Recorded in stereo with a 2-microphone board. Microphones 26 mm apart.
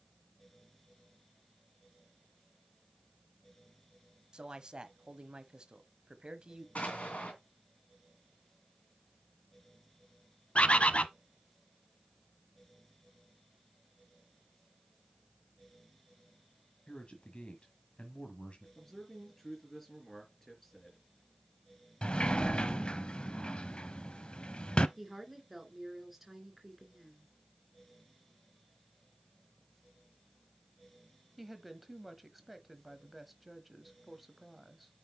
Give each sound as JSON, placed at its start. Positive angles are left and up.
{"t": 4.3, "sound": "a man speaking", "side_deg": -35, "distance_m": 1.1}
{"t": 6.8, "sound": "an explosion", "side_deg": 55, "distance_m": 3.0}
{"t": 10.6, "sound": "a bird", "side_deg": 50, "distance_m": 0.8}
{"t": 16.9, "sound": "a man speaking", "side_deg": 45, "distance_m": 1.5}
{"t": 18.8, "sound": "a man speaking", "side_deg": 10, "distance_m": 5.5}
{"t": 22.0, "sound": "a sliding door", "side_deg": 40, "distance_m": 0.6}
{"t": 25.0, "sound": "a woman speaking", "side_deg": -5, "distance_m": 2.5}
{"t": 31.4, "sound": "a woman speaking", "side_deg": -5, "distance_m": 1.2}